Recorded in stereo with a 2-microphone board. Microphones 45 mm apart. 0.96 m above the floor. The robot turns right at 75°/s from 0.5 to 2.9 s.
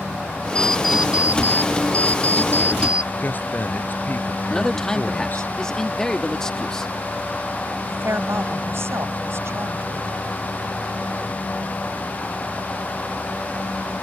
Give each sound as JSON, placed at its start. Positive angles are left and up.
{"t": 0.6, "sound": "an alarm clock", "azimuth_deg": 160}
{"t": 3.2, "sound": "a man speaking", "side_deg": 45}
{"t": 4.5, "sound": "a man speaking", "side_deg": 15}
{"t": 7.9, "sound": "a woman speaking", "side_deg": -70}